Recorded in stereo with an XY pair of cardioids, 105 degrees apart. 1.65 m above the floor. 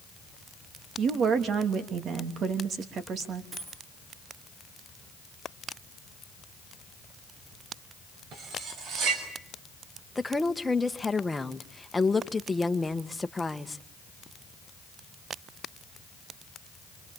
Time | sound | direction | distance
1.0 | a woman speaking | 60° right | 3 m
3.5 | a dropped coin | 40° right | 9 m
8.3 | cutlery clinking | 60° right | 6 m
10.2 | a woman speaking | 15° left | 1.5 m